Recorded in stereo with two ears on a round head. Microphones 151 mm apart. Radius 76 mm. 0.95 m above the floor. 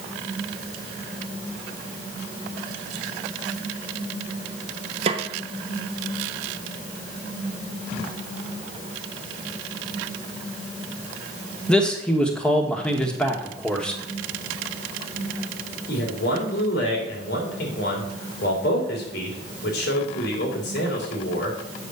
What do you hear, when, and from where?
5.1 s a snare drum: 35° right (ahead or behind), 1.0 m
11.7 s a man speaking: 5° left (ahead or behind), 1.3 m
15.9 s a man speaking: 70° left (ahead or behind), 3.5 m